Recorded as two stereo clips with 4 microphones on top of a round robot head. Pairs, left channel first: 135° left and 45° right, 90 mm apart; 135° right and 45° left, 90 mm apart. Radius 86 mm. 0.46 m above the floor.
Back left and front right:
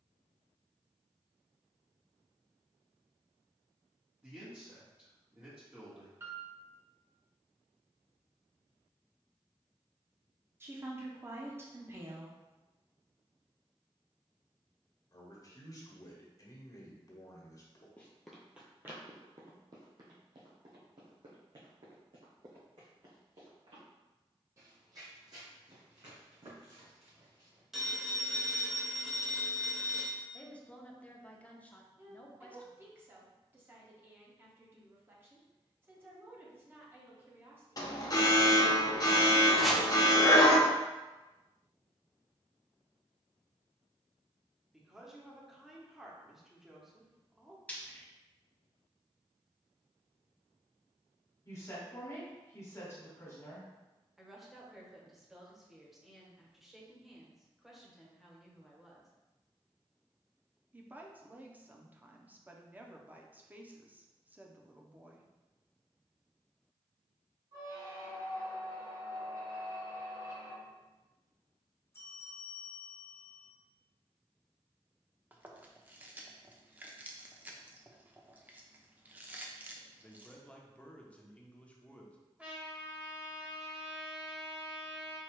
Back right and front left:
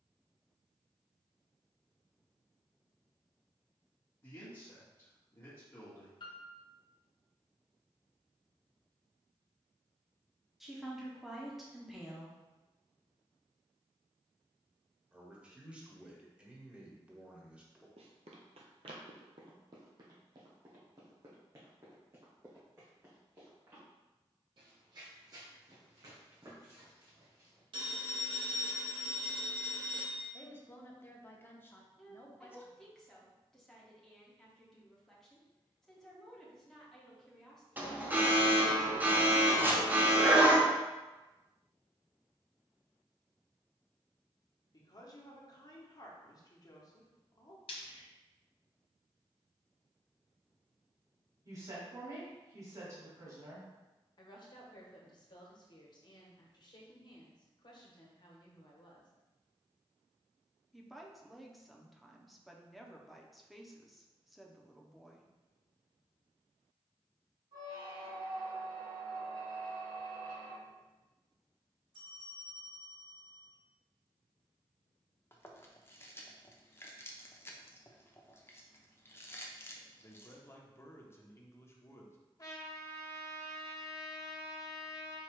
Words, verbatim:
The insect, in its building, She found her quiet and pale. I refuse to wed any maid born in this port. They was blown up there by gunshot, yeah, no question. I don't think so, decided Anne after due reflection, since our motive is not idle curiosity. Because you have a kind heart, Mister Joseph, all... You sent for me? He said to the prisoner. I rushed out barefoot and dispelled his fears, and, after shaking hands, questioned him how he knew who I was. He bites legs sometimes, but he never bites faces, said the little boy. They bred like birds in English woods.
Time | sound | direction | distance
4.2 | a man speaking | 105° right | 1.3 m
6.2 | a piano | 105° right | 1.3 m
10.6 | a woman speaking | 40° right | 0.8 m
15.1 | a man speaking | 115° left | 1.4 m
18.0 | running footsteps | 60° left | 0.7 m
24.6 | running footsteps | 15° left | 1.0 m
27.7 | a phone ringing | 40° left | 1.4 m
30.3 | a woman speaking | 170° right | 0.9 m
32.0 | a woman speaking | 55° right | 1.3 m
37.8 | an alarm | 110° left | 0.9 m
39.6 | chopping | 40° left | 0.9 m
44.7 | a woman speaking | 130° right | 1.2 m
47.7 | frying | 150° right | 0.7 m
51.5 | a woman speaking | 85° left | 1.6 m
54.2 | a woman speaking | 130° right | 1.3 m
60.7 | a woman speaking | 45° right | 0.7 m
67.5 | a squeak | 5° left | 2 m
71.9 | a bell | 75° left | 1.3 m
75.3 | chewing | 100° right | 0.8 m
80.0 | a man speaking | 160° right | 0.9 m
82.4 | a trumpet | 110° right | 1.4 m